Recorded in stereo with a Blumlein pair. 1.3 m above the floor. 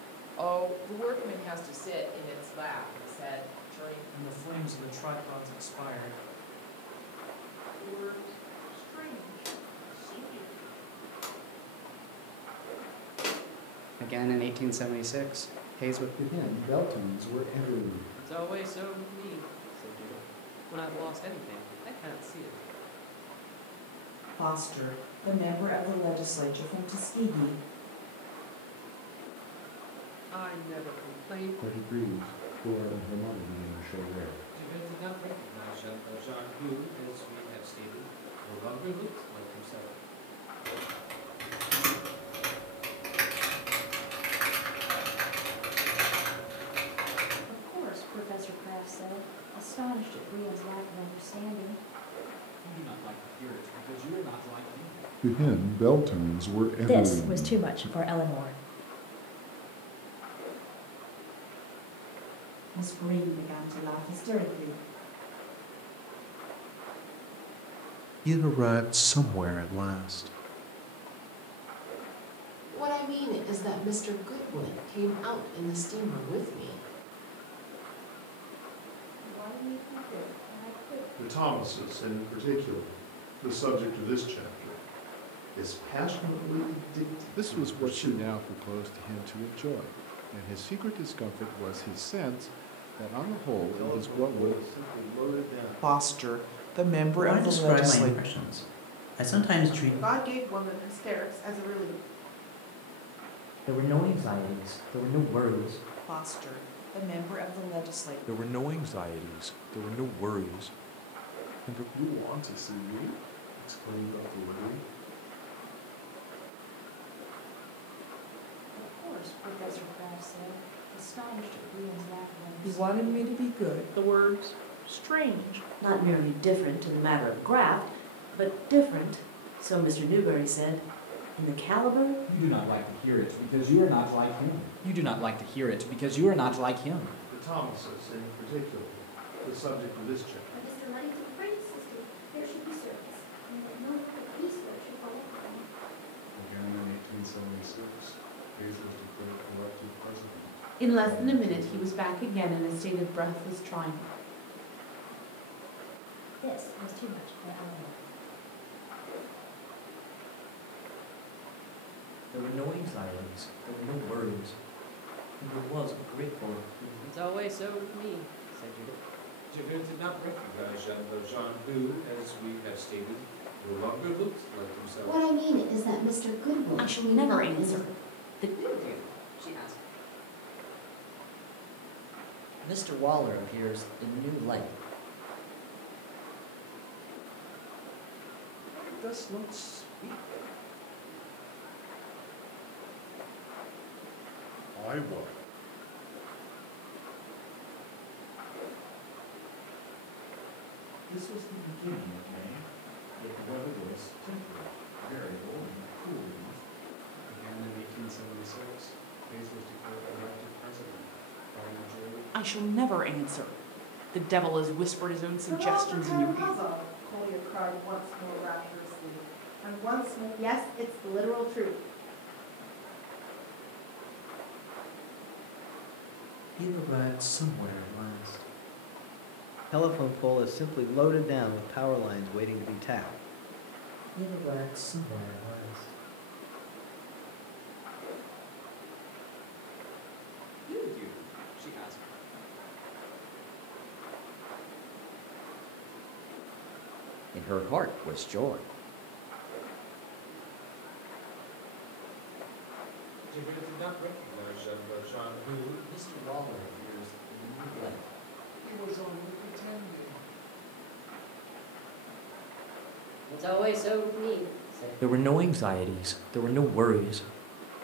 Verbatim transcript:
Oh, the workman has to sit in its lap, he said, turning. And the flames of the tripods expired. Were strange. Again in eighteen seventy-six, Hayes would begin. Bell tones were everywhere. It's always so with me, said Judith. When I've lost anything, I can't see it. Foster, the member of the legislature from Tuskegee. I never complained. But he grieved, for her mother began to show red. Judith did not recognize Jean Valjean, who, as we have stated, no longer looked like himself. Of course, Professor Kraft said, astonished at Brienne's lack of understanding. You do not like to hear it because you are not like me. Within, bell tones were everywhere. This was too much for Eleanor. Miss Green began to laugh hysterically. He had arrived somewhere at last. What I mean is that Mister Goodwin came out in the steamer with me. Why do you think that? The Thomases, in particular, the subject of this chapter, is passionately dictated. This was what she now proposed to him to enjoy, and his secret discomfort was his sense that on the whole it was what would Foster, the member of the legislature. My impressions. I sometimes treat God gave women hysterics as a relief. There were no anxieties. There were no worries. Foster, the member of the legislature. There were no anxieties. There were no worries. And for you want to see me? Exclaimed Doctor Woodley. Of course, Professor Kraft said, astonished at Brienne's lack of understanding. He wanted me to be good. The words strange. Not merely different in the matter of graft, but different, so Mister Newberry said, in the caliber. You do not like to hear it because you are not like him. You do not like to hear it because you are not like him. The Thomases, in particular, the subject of this chapter. Mister Luddington prayed insisted there should be service, and that no one but peace should follow from. Again in eighteen seventy-six, Hayes was declared elected president. In less than a minute, he was back again in a state of breathless triumph. This was too much for Eleanor. There were no anxieties. There were no worries. And there was a great deal. It's always so with me, said Judith. Judith did not recognize Jean Valjean, who, as we have stated, no longer looked like himself. What I mean is that Mister Goodwin. I shall never answer. The good you, she asked. Mister Waller appears in a new light. It does not speak. I was. This was the beginning of May, yet the weather was temperate, variable, and cool enough. Again in eighteen seventy-six, Hayes was declared elected president by a majority. I shall never answer. The devil has whispered his own suggestions in your ear. Collier cried once more rapturously, and once more, yes, it's the literal truth. He had arrived somewhere at last. The telephone pole is simply loaded down with power lines waiting to be tapped. He had arrived somewhere at last. Who did you? She asked. In her heart was joy. Judith did not recognize Jean Valjean, who Mister Waller appears in the new light. He was only pretending. It's always so with me. There were no anxieties. There were no worries.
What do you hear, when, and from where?
0.4 s a woman speaking: 25° right, 0.8 m; by 4.0 s 25° left, 5 m
4.1 s a man speaking: 40° left, 1.5 m
7.8 s a woman speaking: 15° left, 3.5 m
9.4 s a drawer: 30° left, 2.5 m
14.0 s a man speaking: 35° right, 0.8 m
16.2 s a man speaking: 50° left, 1.2 m
18.1 s a woman speaking: straight ahead, 1.4 m
24.4 s a woman speaking: 65° left, 0.9 m
30.3 s a woman speaking: straight ahead, 1.7 m
31.6 s a man speaking: 15° left, 1.2 m
34.5 s a man speaking: 45° right, 2 m
40.6 s typing on a keyboard: 25° right, 2.5 m
47.5 s a woman speaking: 25° right, 2 m
52.6 s a man speaking: 25° right, 2 m
55.2 s a man speaking: 15° right, 0.6 m
56.9 s a woman speaking: 25° left, 1.0 m
62.7 s a woman speaking: 50° right, 2.5 m
68.2 s a man speaking: 5° right, 0.7 m
72.7 s a woman speaking: straight ahead, 4 m
79.2 s a woman speaking: 55° right, 2 m
81.2 s a man speaking: 55° right, 1.1 m
87.4 s a man speaking: 40° right, 0.5 m
93.7 s a man speaking: 65° right, 0.8 m
95.8 s a woman speaking: 35° right, 0.9 m
97.2 s a man speaking: 50° left, 1.0 m
100.0 s a woman speaking: 5° left, 2.5 m
103.7 s a man speaking: 45° left, 0.9 m
106.1 s a woman speaking: 20° left, 1.1 m
108.3 s a man speaking: 10° left, 0.5 m
111.9 s a man speaking: 65° left, 0.7 m
118.8 s a woman speaking: 20° right, 2.5 m
122.6 s a woman speaking: 10° right, 1.4 m
124.0 s a woman speaking: 60° right, 0.6 m
125.8 s a woman speaking: 65° right, 0.9 m
132.3 s a man speaking: 70° left, 0.6 m
134.8 s a man speaking: 5° right, 0.9 m
137.3 s a man speaking: 50° right, 1.3 m
140.5 s a woman speaking: 50° left, 4 m
146.4 s a man speaking: 65° left, 1.6 m
150.8 s a woman speaking: straight ahead, 2.0 m
156.4 s a woman speaking: 45° left, 1.6 m
162.3 s a man speaking: 20° left, 2.0 m
167.0 s a woman speaking: 35° right, 0.7 m
169.5 s a man speaking: 60° right, 1.4 m
175.0 s a woman speaking: 60° right, 1.2 m
176.8 s a woman speaking: 40° left, 1.1 m
178.6 s a man speaking: 25° left, 3 m
182.6 s a man speaking: 55° right, 0.8 m
188.7 s a woman speaking: 5° left, 1.6 m
194.8 s a man speaking: 25° left, 1.1 m
201.1 s a man speaking: 45° left, 1.8 m
207.3 s a man speaking: 35° right, 1.6 m
212.3 s a woman speaking: 35° right, 0.9 m
215.5 s a woman speaking: 40° right, 3 m
220.4 s a woman speaking: 5° right, 1.6 m
226.6 s a man speaking: 60° left, 1.0 m
229.7 s a man speaking: 50° left, 0.6 m
234.2 s a man speaking: 60° right, 2.5 m
240.7 s a man speaking: 15° left, 1.6 m
247.3 s a man speaking: 40° right, 0.6 m
253.3 s a man speaking: 65° right, 3.5 m
255.8 s a man speaking: 20° left, 2.5 m
258.6 s a woman speaking: 60° right, 2.5 m
263.3 s a woman speaking: 5° right, 3 m
265.0 s a man speaking: 25° right, 0.7 m